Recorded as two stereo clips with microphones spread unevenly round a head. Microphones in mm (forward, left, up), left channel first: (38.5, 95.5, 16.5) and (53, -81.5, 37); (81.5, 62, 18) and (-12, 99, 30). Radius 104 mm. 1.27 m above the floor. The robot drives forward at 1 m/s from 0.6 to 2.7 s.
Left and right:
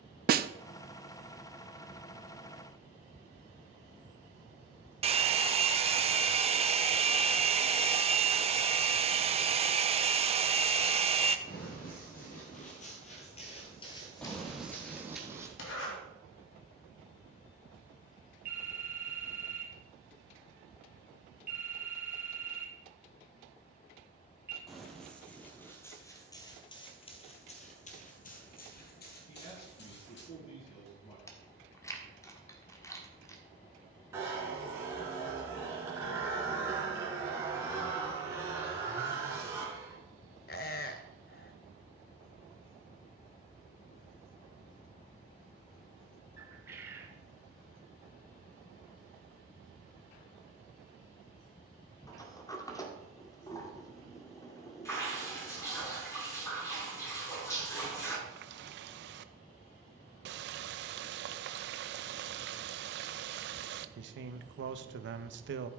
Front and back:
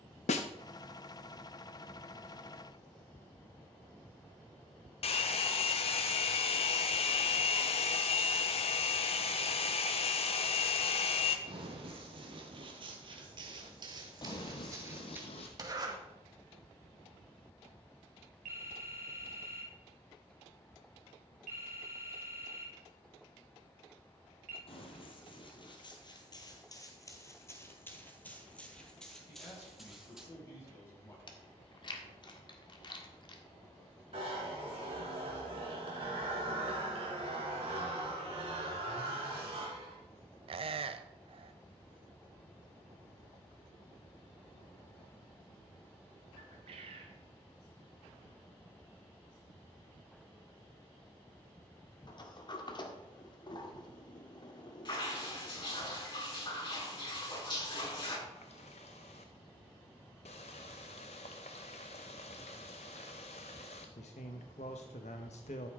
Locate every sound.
0.3 s a snare drum: 45° right, 0.6 m
5.0 s a hair dryer: 25° right, 0.9 m
11.5 s running footsteps: 145° left, 3 m; by 15.2 s 160° right, 1.4 m
14.2 s running footsteps: 5° left, 1.6 m; by 15.5 s 20° right, 2 m
15.6 s a zipper: 105° left, 2 m
18.4 s a phone ringing: 165° right, 1.8 m
24.7 s running footsteps: straight ahead, 2.5 m; by 30.2 s 75° left, 3 m
29.2 s a man speaking: 40° left, 6.5 m
31.3 s chewing: 20° left, 1.7 m
34.1 s a zipper: 160° right, 2.5 m
40.5 s a squeak: 145° left, 0.6 m
46.4 s a bird: 160° right, 0.6 m
52.1 s a sliding door: 20° left, 1.8 m
54.9 s dripping: 20° left, 6 m
58.3 s a running tap: 75° right, 0.6 m
64.0 s a man speaking: 65° right, 1.0 m